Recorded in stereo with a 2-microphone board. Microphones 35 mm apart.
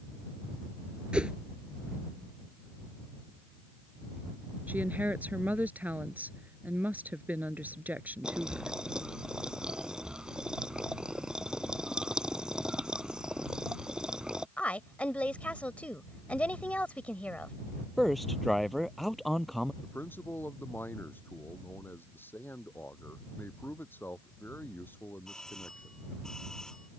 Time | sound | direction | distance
1.1 | a whoosh | 30° right (ahead or behind) | ?
4.7 | a woman speaking | 55° right (ahead or behind) | ?
8.2 | boiling | 20° right (ahead or behind) | ?
14.6 | a woman speaking | 40° left (ahead or behind) | ?
18.0 | a man speaking | centre (ahead or behind) | ?
19.8 | a man speaking | 70° left (ahead or behind) | ?
25.3 | a doorbell | 15° left (ahead or behind) | ?